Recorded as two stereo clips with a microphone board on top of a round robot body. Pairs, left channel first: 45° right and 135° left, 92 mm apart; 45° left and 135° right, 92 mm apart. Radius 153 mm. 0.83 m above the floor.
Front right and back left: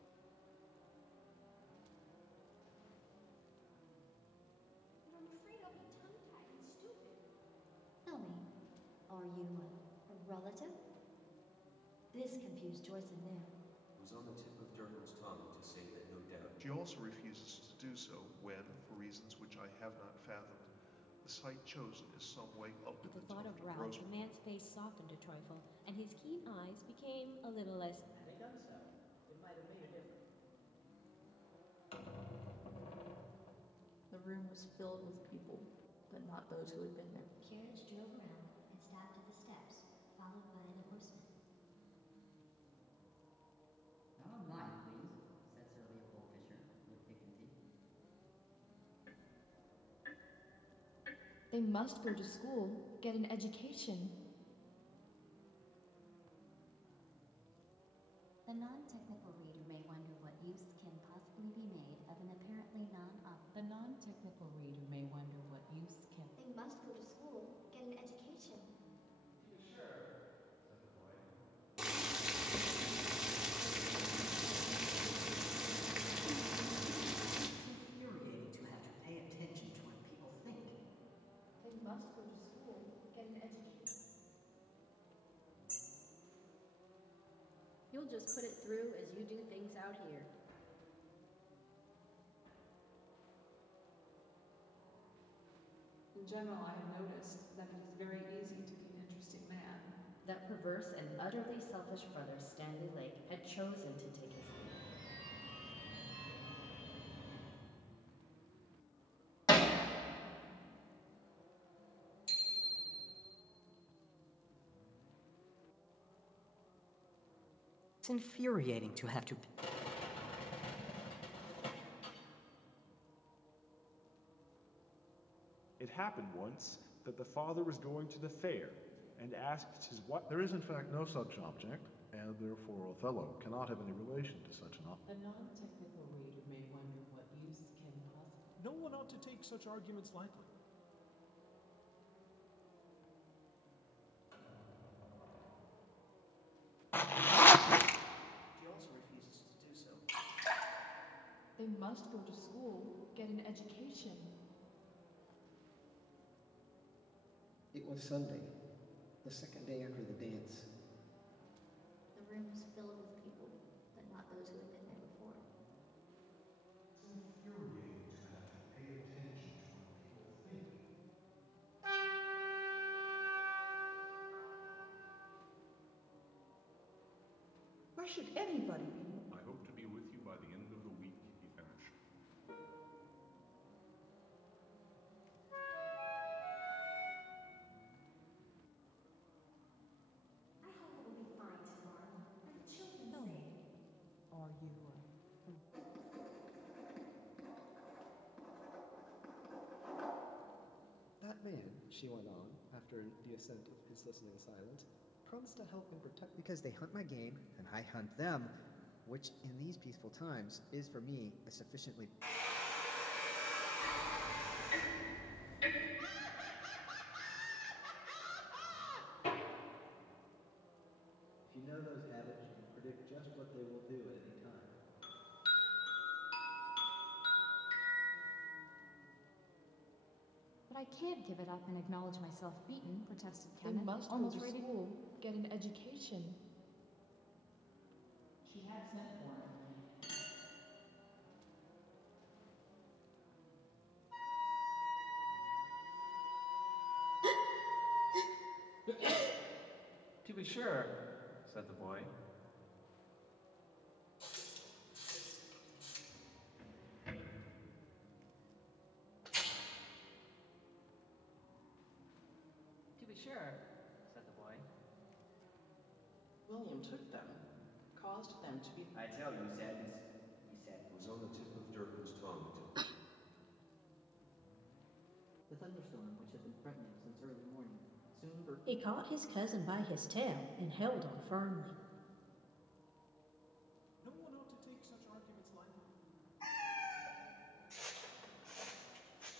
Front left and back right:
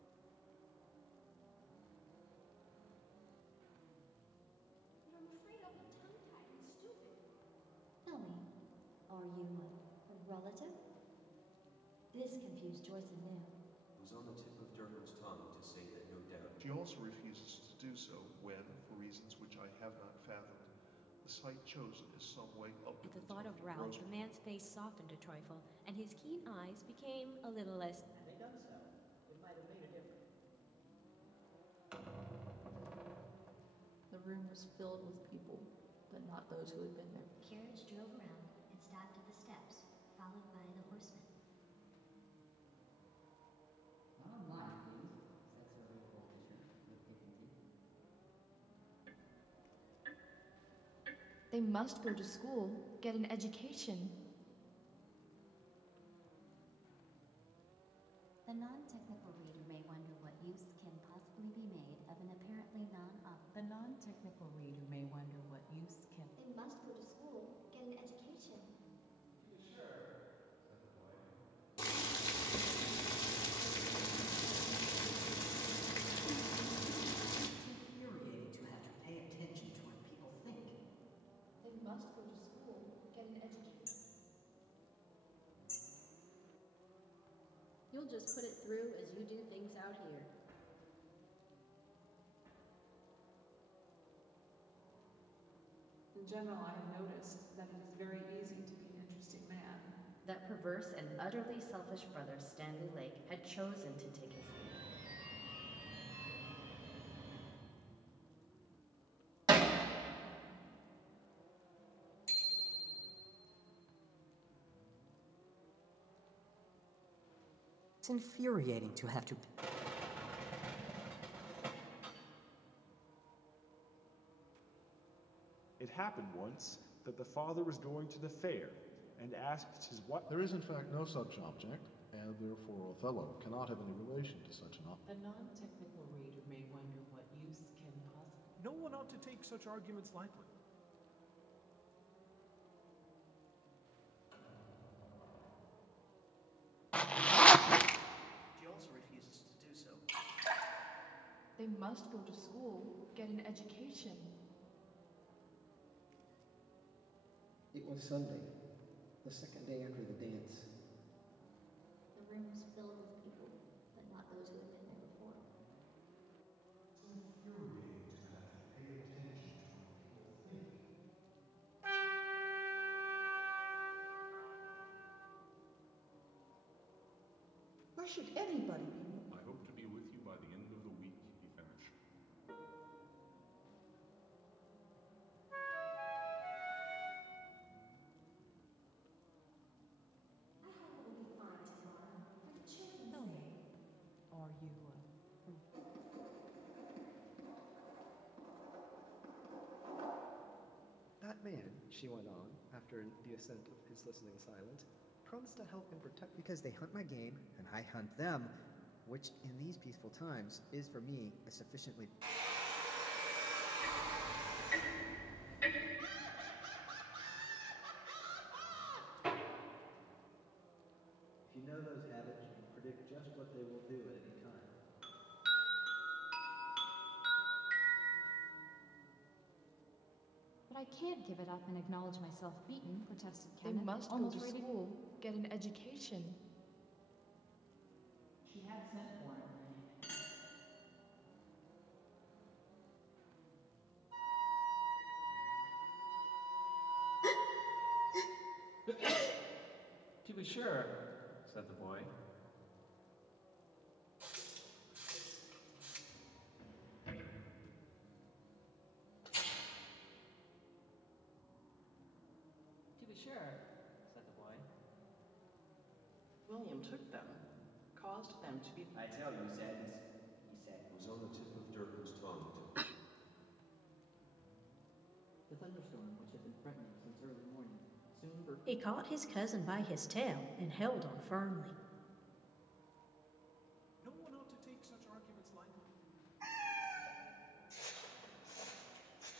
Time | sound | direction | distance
5.1 | a woman speaking | 15° left | 2.5 m
8.1 | a woman speaking | 130° right | 2 m
14.0 | a man speaking | 15° left | 3.5 m
16.6 | a man speaking | 135° right | 1.0 m
23.0 | a woman speaking | 45° right | 0.9 m
28.1 | a man speaking | 90° right | 4.5 m
31.9 | a squeak | 55° right | 1.1 m
34.1 | a woman speaking | 100° right | 1.4 m
37.4 | a woman speaking | 50° right | 4 m
44.2 | a man speaking | 135° right | 6 m
49.1 | ticking | 100° right | 0.8 m
51.5 | a woman speaking | 50° right | 1.0 m
58.5 | a woman speaking | straight behind | 1.3 m
63.5 | a woman speaking | 105° left | 1.1 m
66.4 | a woman speaking | 130° right | 2.5 m
69.4 | a man speaking | 110° right | 5 m
71.8 | boiling | 55° left | 1.9 m
77.6 | a man speaking | 10° left | 6 m
81.6 | a woman speaking | 105° right | 6 m
83.9 | hammering | 60° left | 1.9 m
87.9 | a woman speaking | 25° left | 1.5 m
90.5 | a drawer | 75° right | 6 m
96.1 | a woman speaking | 85° right | 3 m
100.2 | a woman speaking | 55° right | 1.4 m
104.2 | a phone ringing | 90° right | 2.5 m
109.5 | hammering | 90° right | 1.6 m
112.3 | a bicycle bell | 10° right | 4.5 m
118.0 | a man speaking | 120° right | 0.6 m
119.6 | a rattle | 70° right | 1.3 m
125.8 | a man speaking | 5° left | 0.7 m
130.3 | a man speaking | 25° left | 0.8 m
135.1 | a woman speaking | 45° right | 3.5 m
138.6 | a man speaking | 70° right | 0.6 m
144.3 | a squeak | 15° left | 3 m
146.9 | a zipper | 15° right | 0.6 m
148.6 | a man speaking | 45° right | 2 m
150.1 | dripping | 105° right | 2 m
151.6 | a woman speaking | 55° right | 1.6 m
157.7 | a man speaking | 125° right | 1.4 m
162.2 | a woman speaking | 130° right | 2.5 m
166.9 | a man speaking | 115° right | 5 m
171.8 | a trumpet | 170° left | 1.2 m
178.0 | a woman speaking | 155° right | 1.3 m
179.3 | a man speaking | 155° right | 1.2 m
182.5 | a piano | 45° right | 2.5 m
185.5 | a flute | 40° right | 4 m
190.6 | a woman speaking | 110° right | 6.5 m
193.1 | a woman speaking | 15° right | 0.9 m
195.7 | writing | 135° right | 5.5 m
201.2 | a man speaking | 35° right | 0.8 m
206.4 | a man speaking | straight ahead | 0.6 m
212.2 | a hair dryer | 110° right | 4.5 m
213.8 | ticking | 20° right | 3 m
216.0 | laughter | 130° right | 3 m
219.2 | hammering | 50° right | 1.7 m
221.4 | a man speaking | 10° right | 2 m
225.0 | a chime | 55° right | 3 m
230.7 | a woman speaking | 5° left | 0.9 m
233.6 | a woman speaking | 130° left | 0.9 m
238.4 | a woman speaking | 65° right | 7 m
240.0 | a clink | 20° right | 4 m
244.1 | a flute | 130° right | 7 m
247.2 | a gasp | 105° left | 0.6 m
248.9 | a sneeze | 40° right | 1.4 m
250.2 | a man speaking | 30° left | 1.4 m
254.2 | a running tap | 65° right | 1.6 m
256.1 | a drawer | 40° left | 4 m
259.2 | tearing paper | 45° left | 6 m
263.0 | a man speaking | 30° left | 1.6 m
266.5 | a woman speaking | 65° right | 2 m
268.9 | a man speaking | 110° right | 2.5 m
270.9 | a man speaking | 15° left | 4.5 m
272.8 | a cough | 160° left | 0.6 m
275.5 | a man speaking | 30° left | 1.4 m
278.7 | a woman speaking | 135° left | 0.9 m
284.0 | a man speaking | 45° right | 1.9 m
286.4 | a cat meowing | 80° right | 2.5 m
287.7 | footsteps | 40° left | 4 m